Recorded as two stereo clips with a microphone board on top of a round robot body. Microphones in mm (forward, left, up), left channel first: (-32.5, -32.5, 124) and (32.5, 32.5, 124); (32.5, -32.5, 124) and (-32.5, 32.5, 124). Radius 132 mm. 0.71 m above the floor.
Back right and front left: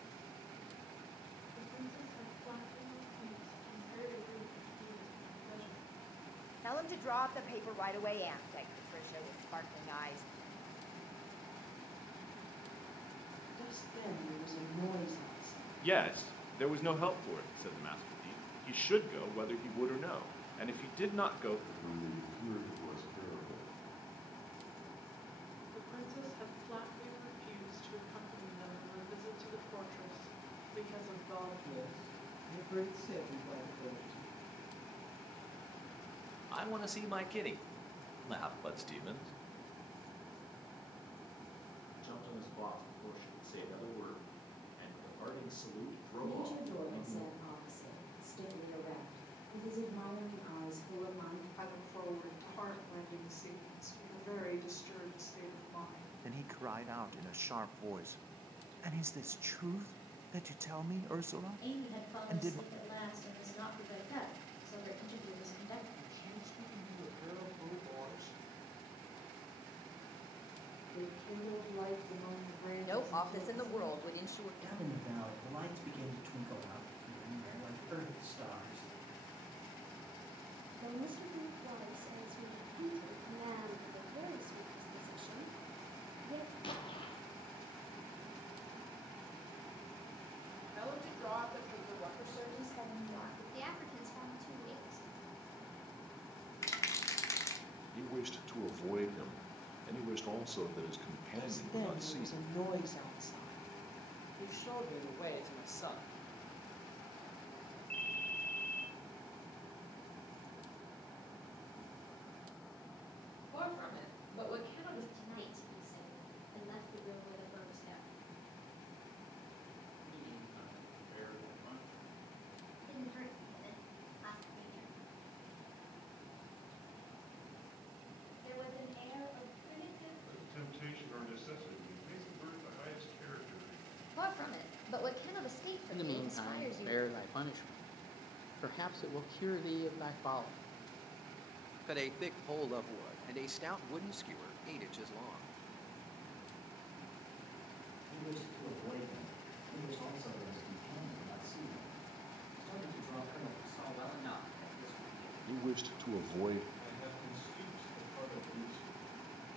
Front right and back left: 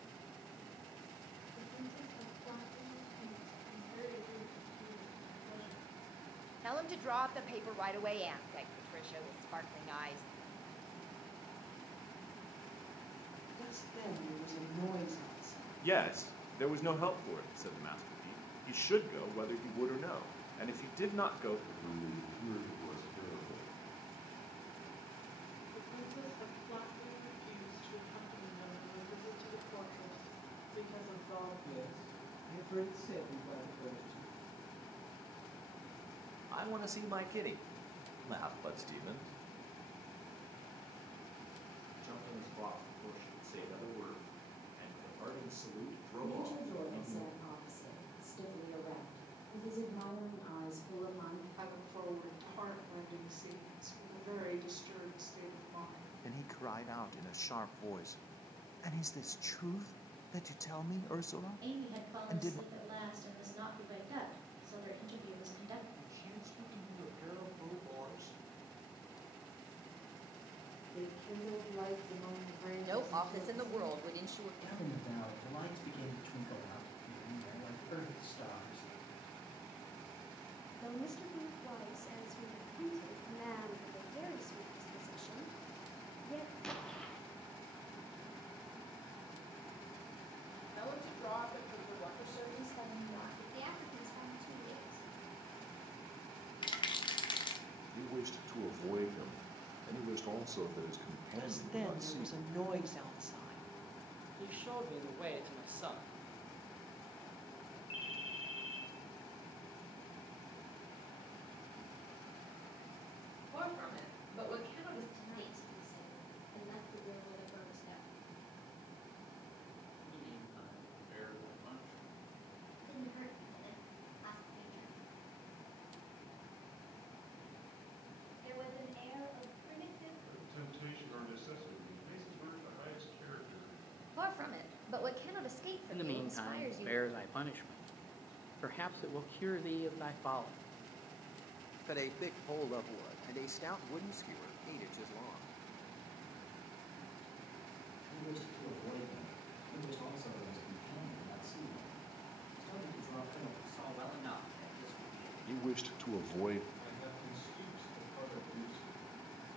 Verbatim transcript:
The princess had thoughtfully used and very agreeable to Peter and pleasure. Tell him to draw up the paper right away, Anne, begged Patricia with sparkling eyes. Just then there was a noise outside. Yes, there was no help for it, said the master thief. He should go whether he would or no, and if he did not go, only the fury was terrible. The princess had flatly refused to accompany them on a visit to the fortress because of God. Yes, I have heard it said you by the village. I want to see my kitty, laughed Bud Stevens. He jumped on his box before she could say another word, and with a parting salute, drove off. Major Doyle sat opposite, stiffly erect, with his admiring eyes full of mind. Paddled forward to heart-rending scenes with a very disturbed state of mind. Then he cried out in a sharp voice, "And is this truth that you tell me, Ursula?" Amy had fallen and asleep at last and was not waked up, so their interview was conducted. She was speaking to a pair of low bars. They kindled lights among the branches. No office in the world would ensure. Down in the valley, the lights began to twinkle out here and there like earth stars. Though Mister Booth was, as we have hinted, a man of a very sweet disposition, yet... Tell him to draw up the paper what the surgeons said in New York. The Africans found two ways. He wished to avoid him, and he wished also that his companion would not see. There was a noise outside. He showed me the way to my son. Far from it, but what counted was tonight, he said, and left the room with a firm step. Unbearable lunch. Didn't hurt, did it? Asked Major. There was an air of primitive temptation or necessity which makes the bird the highest character. Far from it, but what cannot escape from you inspires you. In the meantime, bear thy punishment. Perhaps it will cure thee of thy folly. Cut a thick pole of wood, and a stout wooden skewer eight inches long. He wished to avoid them, and he wished also that his companion would not see them. Starting to draw Colonel saw well enough that this would be it. He wished to avoid and hath conceived the part of Lucy.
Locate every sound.
1.6 s a woman speaking: 75° right, 4.5 m
3.6 s a woman speaking: 160° right, 6.5 m
6.6 s a woman speaking: 160° right, 0.9 m
13.6 s a woman speaking: 110° right, 2 m
15.8 s a man speaking: 75° right, 0.9 m
21.7 s a man speaking: 95° right, 3 m
25.7 s a woman speaking: 50° right, 2.5 m
31.6 s a man speaking: 95° right, 3.5 m
36.5 s a man speaking: 135° left, 1.1 m
41.9 s a man speaking: 165° right, 3 m
46.2 s a woman speaking: 100° right, 4 m
51.6 s a woman speaking: 170° left, 2 m
56.2 s a man speaking: 5° right, 0.6 m
61.6 s a woman speaking: 175° left, 2.5 m
66.0 s a man speaking: 85° left, 2.0 m
70.9 s a woman speaking: 135° right, 2.5 m
72.8 s a woman speaking: 175° left, 0.9 m
74.6 s a man speaking: 30° right, 2 m
80.8 s a woman speaking: 40° left, 1.8 m
86.6 s an explosion: 125° right, 1.4 m
90.7 s a woman speaking: 55° right, 1.9 m
92.2 s a woman speaking: 80° right, 4.5 m
93.5 s a woman speaking: 140° left, 2.5 m
96.6 s a rattle: 80° right, 0.8 m
97.9 s a man speaking: 130° left, 1.1 m
101.3 s a woman speaking: 145° right, 1.3 m
104.4 s a man speaking: 160° right, 1.3 m
107.9 s a ringtone: 60° right, 1.9 m
113.5 s a woman speaking: 135° right, 5 m
115.1 s a woman speaking: 85° right, 2.5 m
120.0 s a man speaking: 145° right, 6 m
122.8 s a woman speaking: 70° right, 4.5 m
128.4 s a woman speaking: 165° right, 5 m
130.2 s a man speaking: 150° left, 4 m
134.2 s a woman speaking: 175° right, 1.3 m
135.9 s a man speaking: 110° right, 0.7 m
141.9 s a man speaking: 40° right, 0.6 m
148.1 s a man speaking: 70° right, 5 m
153.6 s a man speaking: 150° right, 6.5 m
155.5 s a man speaking: 35° left, 0.7 m
156.8 s a man speaking: 70° right, 5 m